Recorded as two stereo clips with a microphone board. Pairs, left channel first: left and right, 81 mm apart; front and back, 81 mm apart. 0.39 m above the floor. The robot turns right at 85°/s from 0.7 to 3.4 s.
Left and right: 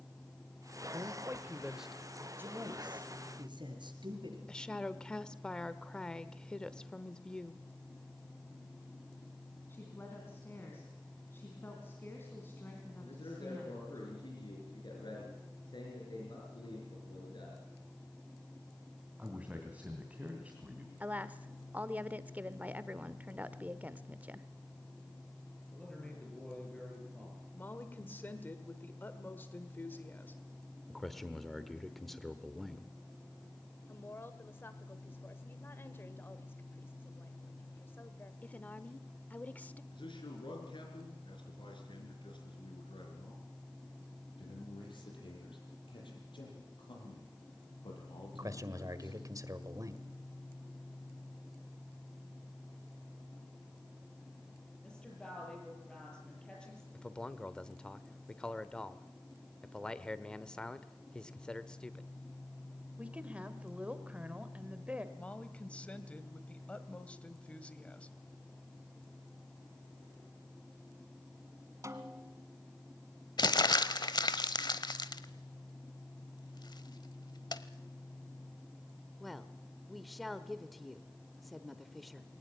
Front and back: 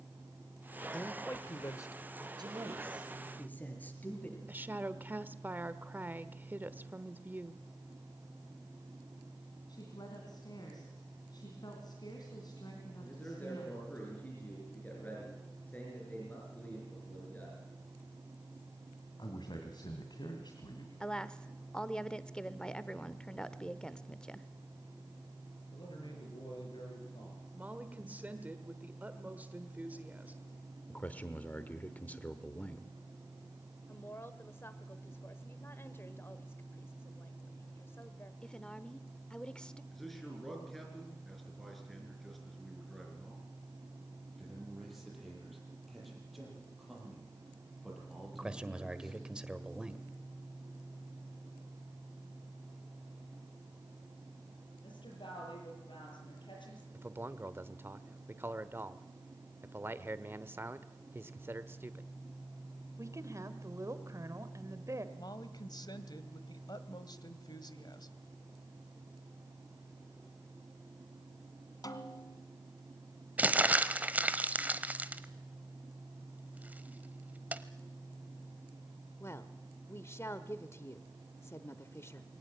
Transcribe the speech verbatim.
I am quite convinced. Don't, he said, stupid. A shadow cast by our crag hid us from his view. She fled upstairs. She felt scarcely strength enough to stand. Therefore, her E T G to get ready, saying that they must leave before the death. I wish I could send the carriage for you. Alas, all the evidence given by everyone turned out to be against Mitya. The letter made the boy very calm. Molly consented with the utmost enthusiasm. The question was argued at considerable length. A moral philosophical discourse need not enter into all these caprices of language, which are so dead. If an army, I would extend. Is this your rug, Captain? Asked the bystander just as we were driving off. Erase the papers. Catch it just calmly. But all the question was argued at considerable length. Mister Bowley with Johnson catches. If a blonde girl doesn't talk, we call her a doll. If a light-haired man is silent, he's considered stupid. We can have the little colonel and the big. Molly consented with the utmost enthusiasm. Well, we shall give it to you, said Mother Fisher.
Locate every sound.
0.9 s a man speaking: 80° right, 1.1 m; by 2.3 s 30° left, 1.1 m
2.4 s a man speaking: 155° right, 5.5 m; by 4.4 s 70° right, 5.5 m
4.5 s a woman speaking: 160° left, 1.0 m
9.7 s a woman speaking: 30° left, 3.5 m
13.0 s a man speaking: 70° left, 7 m
19.2 s a man speaking: 20° right, 2.5 m
21.0 s a woman speaking: 65° right, 0.9 m
25.7 s a man speaking: 10° left, 8.5 m
27.5 s a woman speaking: 130° left, 1.5 m
30.9 s a man speaking: 5° left, 1.2 m
33.9 s a woman speaking: 45° left, 1.6 m
38.4 s a woman speaking: 60° left, 0.9 m
39.9 s a man speaking: 90° left, 5 m
44.4 s a man speaking: 90° left, 9 m
48.3 s a man speaking: 105° right, 1.6 m
54.8 s a woman speaking: 10° left, 8 m
56.9 s a man speaking: 160° left, 0.9 m
63.0 s a woman speaking: 155° right, 1.8 m
65.2 s a woman speaking: 20° left, 1.7 m
71.8 s a snare drum: 40° right, 1.6 m
73.4 s crumpling: 110° left, 1.0 m
79.2 s a woman speaking: straight ahead, 1.0 m